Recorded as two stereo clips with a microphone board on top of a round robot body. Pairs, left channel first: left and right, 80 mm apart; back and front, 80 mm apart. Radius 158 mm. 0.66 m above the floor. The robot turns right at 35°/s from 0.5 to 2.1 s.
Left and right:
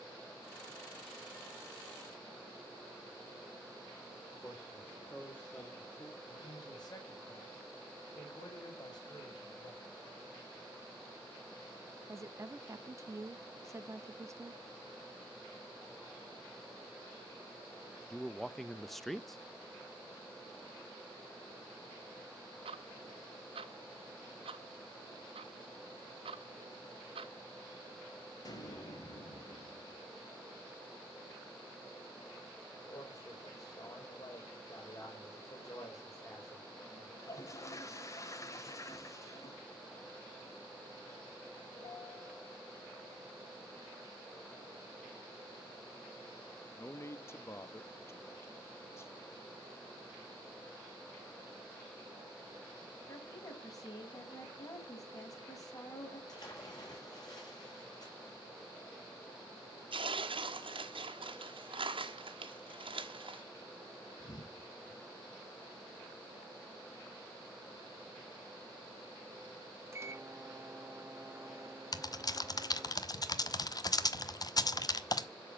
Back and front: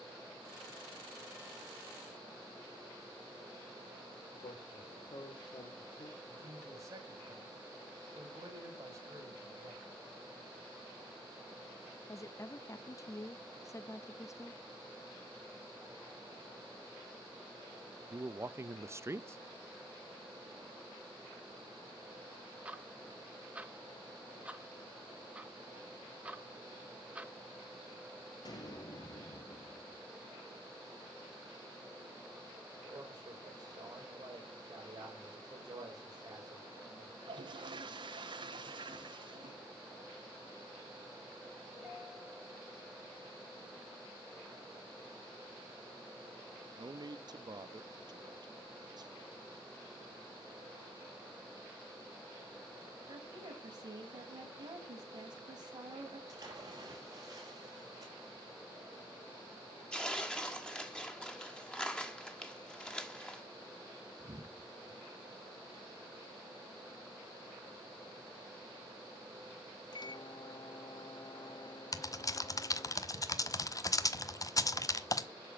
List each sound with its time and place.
4.4 s a man speaking: 165° left, 3.5 m
6.3 s a man speaking: 50° left, 5 m
12.1 s a woman speaking: 135° right, 0.7 m
18.1 s a man speaking: 5° left, 0.8 m
22.6 s ticking: 75° right, 0.6 m
28.4 s an explosion: 135° left, 2.5 m
32.8 s a man speaking: 40° left, 4 m
37.2 s a toilet flushing: 35° left, 0.9 m
41.7 s a ringtone: 90° left, 6 m
46.8 s a man speaking: 30° left, 0.8 m
53.1 s a woman speaking: 45° left, 4.5 m
56.3 s a splash: 45° left, 7.5 m
59.9 s tearing paper: 100° right, 1.9 m
64.2 s a thud: 55° left, 1.0 m
69.9 s a microwave: 150° right, 0.6 m
71.9 s typing on a keyboard: 130° left, 1.3 m